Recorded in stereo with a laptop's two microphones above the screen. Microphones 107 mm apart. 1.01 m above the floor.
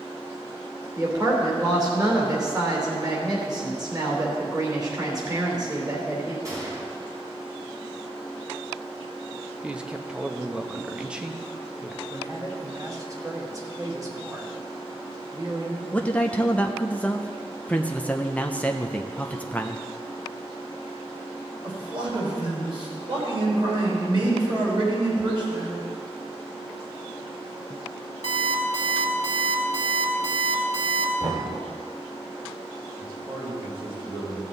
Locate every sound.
0.9 s a woman speaking: 35° right (ahead or behind), 3 m
6.5 s a gunshot: 30° right (ahead or behind), 4 m
9.6 s a man speaking: 10° right (ahead or behind), 1.1 m
12.1 s a man speaking: 35° right (ahead or behind), 2.5 m
15.9 s a man speaking: 15° left (ahead or behind), 0.6 m
21.6 s a man speaking: 50° right (ahead or behind), 3 m
28.2 s an alarm clock: 80° left, 1.5 m
31.2 s knocking: 60° right (ahead or behind), 1.8 m
33.0 s a man speaking: 55° right (ahead or behind), 3.5 m